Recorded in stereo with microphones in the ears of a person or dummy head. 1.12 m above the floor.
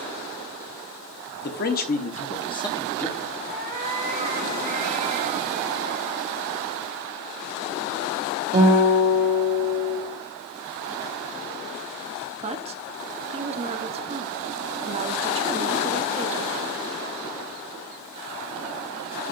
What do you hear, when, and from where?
1.4 s a man speaking: 50° left (ahead or behind), 0.8 m; by 3.4 s 5° left (ahead or behind), 1.0 m
3.5 s a cat meowing: 40° right (ahead or behind), 0.8 m
8.5 s a guitar: 45° right (ahead or behind), 3 m
12.4 s a woman speaking: 35° right (ahead or behind), 0.6 m